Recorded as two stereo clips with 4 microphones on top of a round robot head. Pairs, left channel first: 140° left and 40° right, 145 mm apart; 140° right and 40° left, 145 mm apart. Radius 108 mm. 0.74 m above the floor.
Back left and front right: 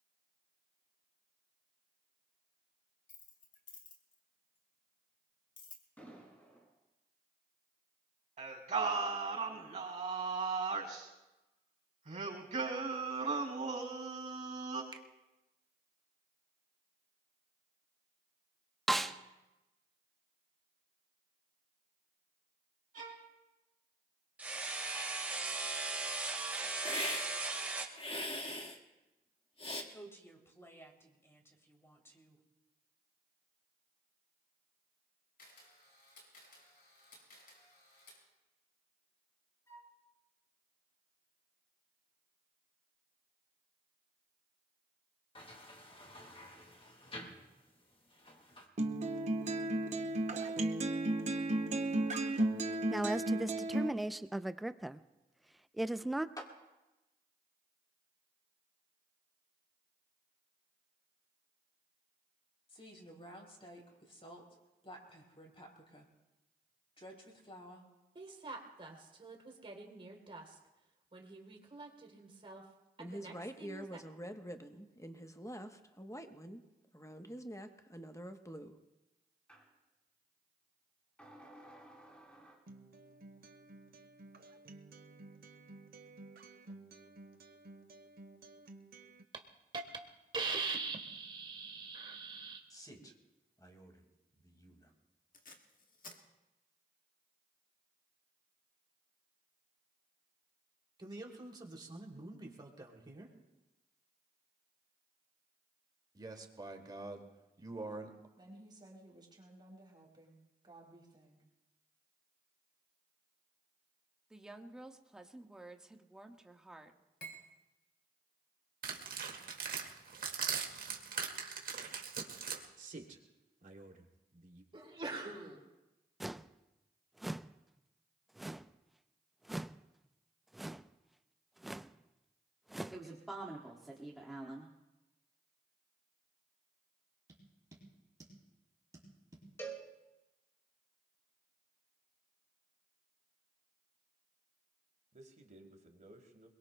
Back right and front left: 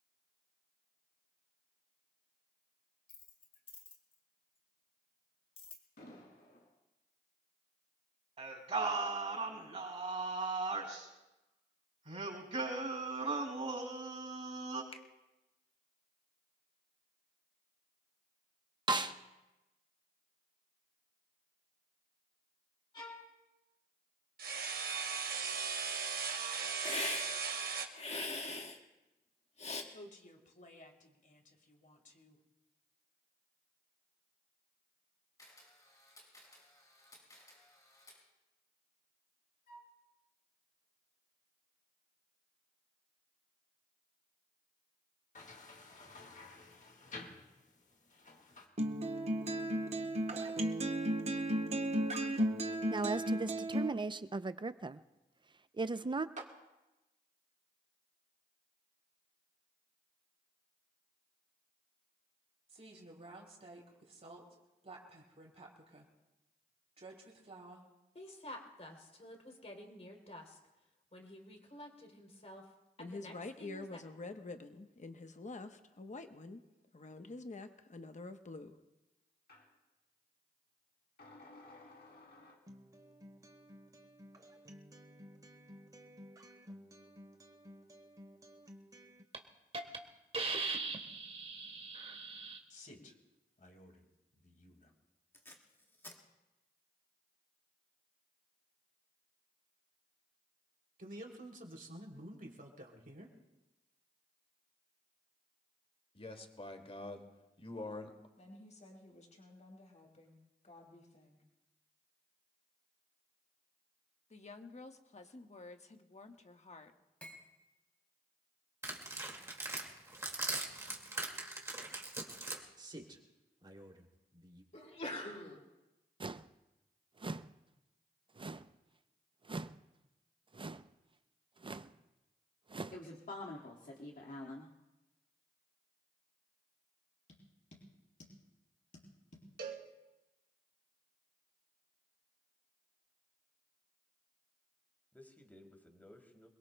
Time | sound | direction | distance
3.1 | keys jangling | 170° left | 2.5 m
6.0 | an explosion | 145° right | 6 m
8.4 | singing | 5° right | 5.5 m
14.9 | a finger snap | 100° right | 1.2 m
18.9 | a snare drum | 50° left | 0.9 m
22.9 | a violin | 75° right | 3 m
24.4 | hammering | 35° left | 1.6 m
26.9 | a hiss | 175° right | 1.6 m
29.9 | a woman speaking | 150° right | 2.5 m
35.4 | a camera shutter | 155° left | 6 m
39.7 | a flute | 150° right | 3 m
45.4 | a sliding door | 170° right | 1.8 m
48.8 | a guitar | straight ahead | 1.1 m
52.9 | a woman speaking | 45° left | 0.5 m
56.4 | a clap | 75° left | 1.9 m
62.7 | a woman speaking | 90° left | 4.5 m
68.2 | a woman speaking | 95° right | 3 m
73.0 | a woman speaking | 155° right | 0.9 m
79.5 | a squeak | 140° right | 3 m
82.7 | a guitar | 25° right | 0.8 m
89.3 | a hiss | 5° left | 1.8 m
92.7 | a man speaking | 160° right | 3 m
95.3 | tape being pulled | 150° left | 1.8 m
101.0 | a man speaking | 20° left | 3 m
106.2 | a man speaking | 100° right | 1.9 m
108.4 | a woman speaking | 100° right | 4.5 m
114.3 | a woman speaking | 125° right | 1.3 m
117.2 | cutlery clinking | 140° left | 3 m
118.8 | tearing paper | 30° right | 2 m
122.8 | a man speaking | 15° right | 2.5 m
124.7 | a sneeze | 100° right | 7 m
126.2 | a whoosh | 45° left | 0.6 m
132.9 | a woman speaking | 130° right | 1.8 m
137.3 | tapping | 110° right | 4.5 m
139.6 | a cowbell | 65° left | 2.5 m
145.1 | a man speaking | 60° right | 2.5 m